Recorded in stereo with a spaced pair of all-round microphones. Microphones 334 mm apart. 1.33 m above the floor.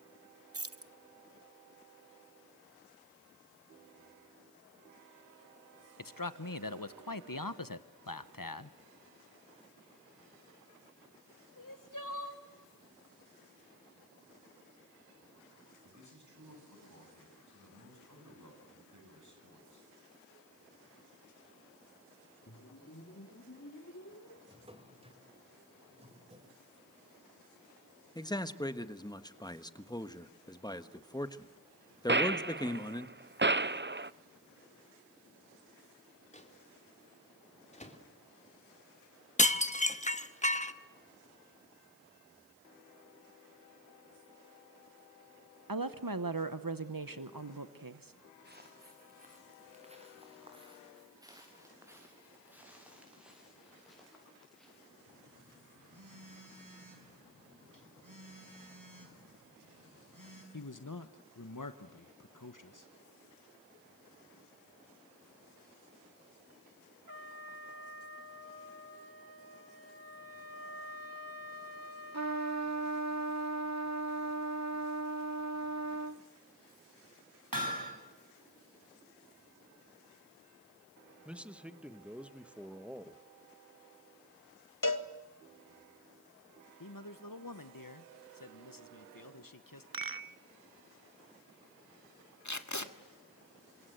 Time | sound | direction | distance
0.5 | keys jangling | 45° right (ahead or behind) | 0.8 m
6.0 | a man speaking | 75° left (ahead or behind) | 1.3 m
11.6 | crying | 70° left (ahead or behind) | 3 m
15.8 | a man speaking | 60° right (ahead or behind) | 9.5 m
22.5 | a whoosh | 50° left (ahead or behind) | 3.5 m
24.5 | a drawer | 15° right (ahead or behind) | 2.5 m
28.1 | a man speaking | 10° left (ahead or behind) | 1.3 m
32.1 | a gunshot | 35° right (ahead or behind) | 0.6 m
36.3 | a microwave | 20° left (ahead or behind) | 3 m
39.4 | dishes clattering | 20° left (ahead or behind) | 1.1 m
45.7 | a woman speaking | 80° right | 1.0 m
48.5 | footsteps | 30° right (ahead or behind) | 5 m
55.1 | a phone buzzing | 70° right (ahead or behind) | 6.5 m
60.5 | a man speaking | 65° left (ahead or behind) | 1.1 m
67.1 | a trumpet | 80° right | 2.5 m
72.1 | a trumpet | 55° right (ahead or behind) | 0.8 m
77.5 | hammering | 85° right | 7 m
81.2 | a man speaking | 5° right (ahead or behind) | 1.2 m
84.8 | a cowbell | 70° left (ahead or behind) | 1.5 m
86.8 | a man speaking | 75° left (ahead or behind) | 1.3 m
89.9 | a rattle | 80° right | 0.8 m
92.5 | tape being pulled | 55° left (ahead or behind) | 1.6 m